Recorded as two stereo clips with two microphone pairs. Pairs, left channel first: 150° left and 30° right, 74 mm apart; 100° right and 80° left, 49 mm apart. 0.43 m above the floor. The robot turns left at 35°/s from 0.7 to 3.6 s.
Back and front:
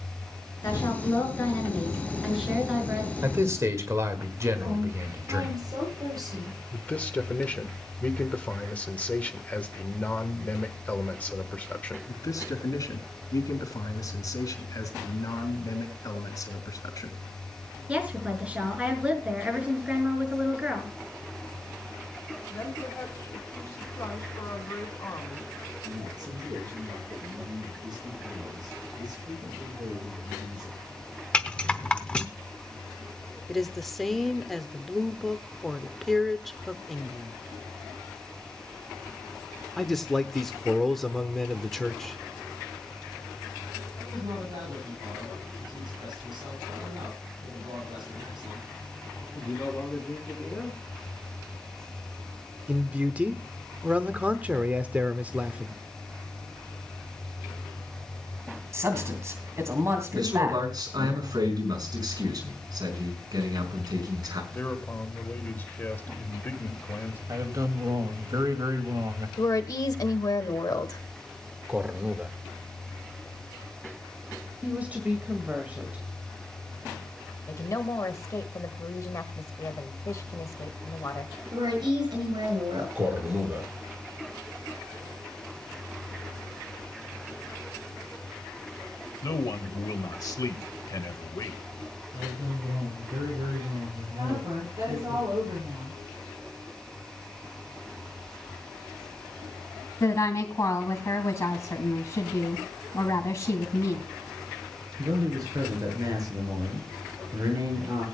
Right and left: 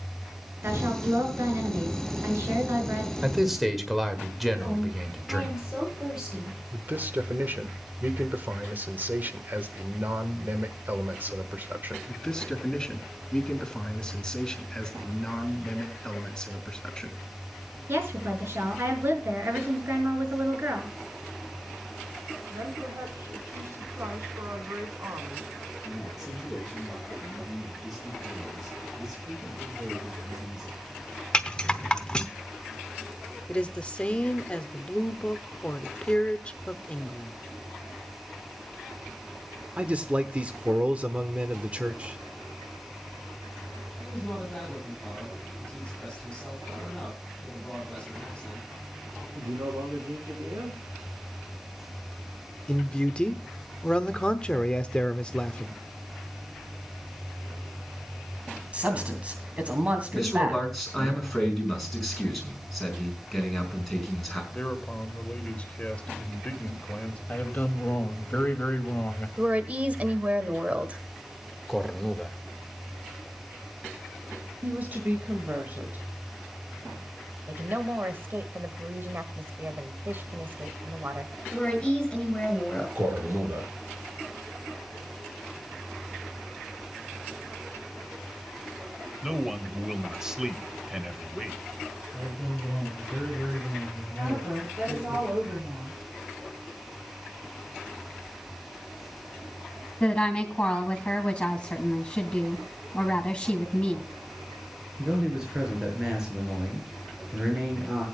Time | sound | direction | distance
0.6 | a woman speaking | 115° left | 7 m
3.2 | a man speaking | 10° left | 1.8 m
4.6 | a woman speaking | straight ahead | 8.5 m
6.7 | a man speaking | 90° left | 1.3 m
12.1 | a man speaking | 175° right | 3.5 m
17.9 | a woman speaking | 45° left | 5 m
22.5 | a woman speaking | 100° left | 4 m
25.8 | a man speaking | 5° right | 9 m
31.3 | a rattle | 150° right | 0.9 m
33.5 | a woman speaking | 125° right | 0.8 m
39.8 | a man speaking | 70° left | 1.0 m
44.0 | a man speaking | 25° right | 9 m
49.4 | a man speaking | 65° left | 4.5 m
52.7 | a man speaking | 60° right | 0.9 m
58.7 | a man speaking | 20° left | 2.5 m
60.1 | a man speaking | 10° right | 5.5 m
64.5 | a man speaking | 155° right | 2.0 m
67.3 | a man speaking | 40° right | 2.5 m
69.4 | a woman speaking | 135° left | 1.4 m
71.7 | a man speaking | 25° right | 0.8 m
74.6 | a woman speaking | 40° left | 2.0 m
77.5 | a woman speaking | 115° left | 1.8 m
81.5 | a woman speaking | 25° right | 8 m
83.0 | a man speaking | 35° left | 5 m
89.2 | a man speaking | 160° left | 1.8 m
92.1 | a man speaking | 30° right | 10 m
94.2 | a woman speaking | 5° left | 8 m
100.0 | a woman speaking | 165° right | 2.5 m
105.0 | a man speaking | 5° left | 7 m